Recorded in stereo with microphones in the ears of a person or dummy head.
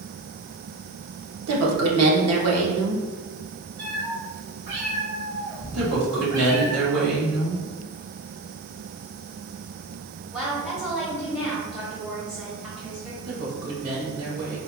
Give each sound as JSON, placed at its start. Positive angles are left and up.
{"t": 1.5, "sound": "a woman speaking", "side_deg": -90, "distance_m": 0.9}
{"t": 3.8, "sound": "a cat meowing", "side_deg": -45, "distance_m": 1.2}
{"t": 5.7, "sound": "a woman speaking", "side_deg": -80, "distance_m": 1.6}
{"t": 10.3, "sound": "a woman speaking", "side_deg": -5, "distance_m": 1.3}
{"t": 13.2, "sound": "a woman speaking", "side_deg": -80, "distance_m": 1.6}